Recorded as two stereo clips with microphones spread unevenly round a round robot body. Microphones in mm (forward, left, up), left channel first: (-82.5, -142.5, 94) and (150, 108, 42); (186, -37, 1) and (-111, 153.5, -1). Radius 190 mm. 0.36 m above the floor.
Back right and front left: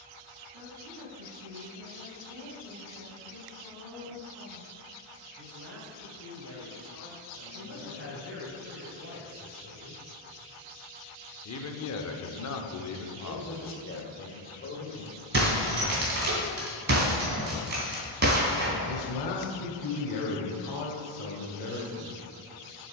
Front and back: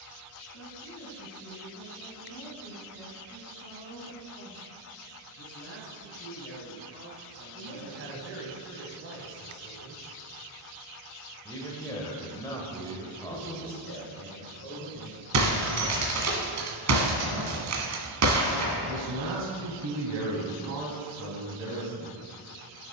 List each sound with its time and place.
0.5 s a woman speaking: 10° left, 3 m; by 4.8 s 90° left, 4 m
5.4 s a man speaking: 10° left, 3 m
7.5 s a man speaking: 100° left, 3 m
11.4 s a man speaking: 105° right, 1.2 m
13.2 s a man speaking: 80° right, 2 m
15.3 s breaking glass: 105° left, 2 m
18.8 s a man speaking: 165° right, 1.9 m